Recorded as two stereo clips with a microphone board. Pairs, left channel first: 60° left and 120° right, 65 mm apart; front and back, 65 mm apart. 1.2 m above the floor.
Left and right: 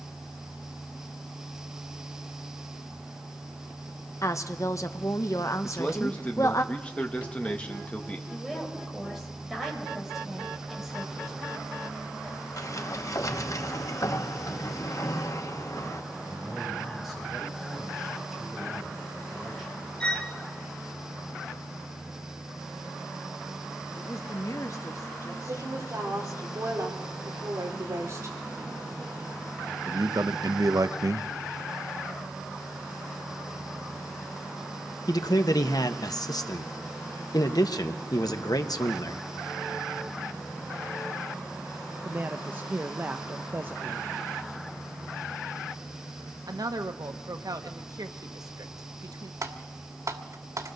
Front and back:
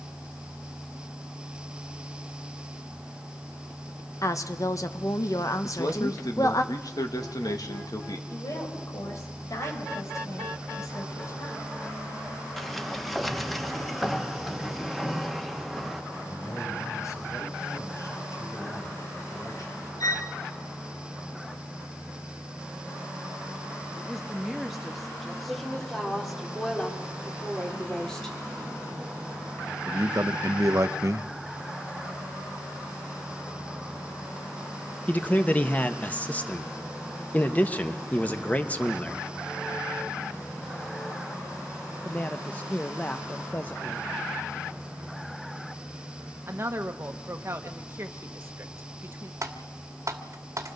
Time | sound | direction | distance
4.2 | a woman speaking | 30° left | 1.4 m
5.6 | a man speaking | 10° right | 2 m
8.3 | a woman speaking | 30° right | 7 m
12.6 | a sliding door | 90° left | 1.1 m
16.2 | a man speaking | 35° right | 8 m
20.0 | a violin | 15° right | 1.8 m
24.0 | a woman speaking | 90° left | 1.8 m
25.5 | a woman speaking | 80° right | 4.5 m
29.9 | a man speaking | 140° right | 1.0 m
35.1 | a man speaking | 70° left | 1.3 m
42.0 | a man speaking | 65° right | 0.7 m
46.5 | a woman speaking | 130° right | 1.4 m
49.4 | typing on a keyboard | 145° right | 1.5 m